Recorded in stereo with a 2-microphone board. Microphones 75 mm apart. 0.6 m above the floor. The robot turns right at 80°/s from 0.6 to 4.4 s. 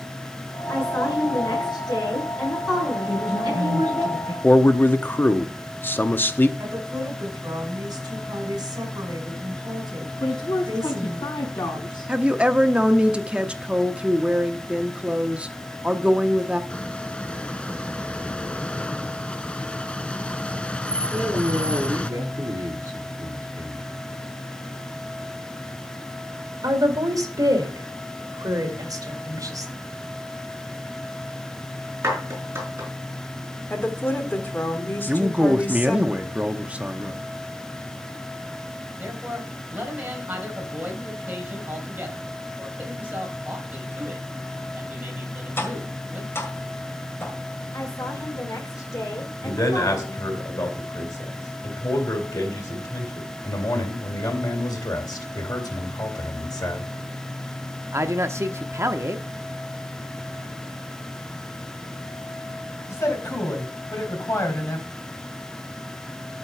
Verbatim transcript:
I saw him the next day and the following, and he was dead. Forward were the crew, some asleep. At the foot of the throne, these two parties separated and halted. But it's worth twenty-five dollars. Have you ever known me to catch cold through wearing thin clothes or going without? Are the boys big? Queried Esther anxiously. At the foot of the throne, these you two will go with me anyway for Elder Sandra. Therefore, let a man either avoid the occasion altogether, or fit himself often to it, that he may be fitted with God. I saw him the next day, and then asked her about the princess, and told her of Genji's intention. In the morning, when the young man was dressed, the herdsman called to him and said, I do not seek to palliate. He said it coolly, but it required an effort.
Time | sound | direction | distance
0.7 | a woman speaking | 20° left | 8 m
3.0 | a woman speaking | 170° right | 7 m
4.4 | a man speaking | 25° left (ahead or behind) | 0.7 m
6.6 | a woman speaking | 60° right (ahead or behind) | 4.5 m
10.2 | a woman speaking | 80° left | 4.5 m
12.1 | a woman speaking | 15° right (ahead or behind) | 0.7 m
16.7 | a squeak | 15° left (ahead or behind) | 0.5 m
21.1 | a man speaking | 40° right (ahead or behind) | 8.5 m
26.6 | a woman speaking | 55° right (ahead or behind) | 2.0 m
32.0 | a clap | 40° right (ahead or behind) | 5.5 m
33.7 | a woman speaking | 25° left (ahead or behind) | 1.8 m
35.1 | a man speaking | 20° right (ahead or behind) | 0.8 m
39.0 | a man speaking | 25° right (ahead or behind) | 3 m
45.6 | tapping | 30° left (ahead or behind) | 2 m
47.7 | a woman speaking | 45° left (ahead or behind) | 2 m
49.4 | a man speaking | 55° left (ahead or behind) | 3.5 m
53.4 | a man speaking | 60° left (ahead or behind) | 2.5 m
57.9 | a man speaking | 40° right (ahead or behind) | 0.8 m
62.9 | a man speaking | 40° left (ahead or behind) | 3 m